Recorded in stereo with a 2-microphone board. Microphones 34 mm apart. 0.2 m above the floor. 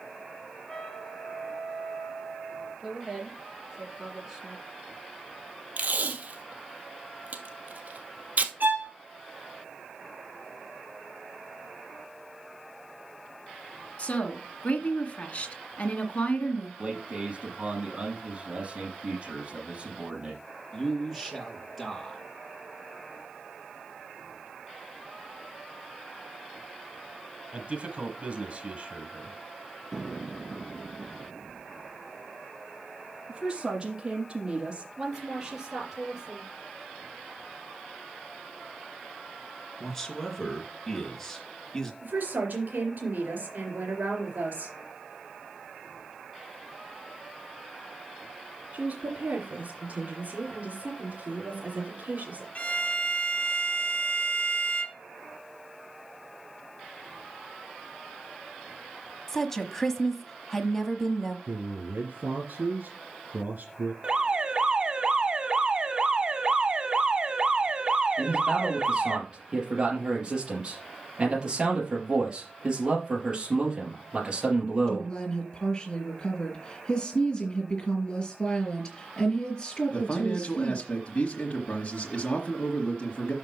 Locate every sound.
0.7 s a trumpet: centre (ahead or behind), 5.5 m
2.8 s a woman speaking: 20° right (ahead or behind), 4 m
5.8 s tape being pulled: 60° right (ahead or behind), 1.2 m
8.6 s a violin: 70° right (ahead or behind), 3.5 m
14.0 s a woman speaking: 45° left (ahead or behind), 1.6 m
16.8 s a man speaking: 35° right (ahead or behind), 6 m
20.7 s a man speaking: centre (ahead or behind), 5 m
27.5 s a man speaking: 40° right (ahead or behind), 2 m
29.9 s an explosion: 10° right (ahead or behind), 3 m
33.3 s a woman speaking: 30° right (ahead or behind), 5.5 m
35.0 s a woman speaking: 20° right (ahead or behind), 5.5 m
39.8 s a man speaking: 10° left (ahead or behind), 2.5 m
42.0 s a woman speaking: 65° right (ahead or behind), 3.5 m
48.7 s a woman speaking: 55° right (ahead or behind), 3.5 m
52.5 s a violin: 40° left (ahead or behind), 0.6 m
59.3 s a woman speaking: 10° left (ahead or behind), 1.1 m
61.5 s a man speaking: 60° right (ahead or behind), 3 m
64.0 s an alarm: 30° right (ahead or behind), 0.9 m
68.2 s a man speaking: 30° right (ahead or behind), 4 m
74.9 s a woman speaking: 25° left (ahead or behind), 4 m
79.9 s a man speaking: 35° left (ahead or behind), 1.8 m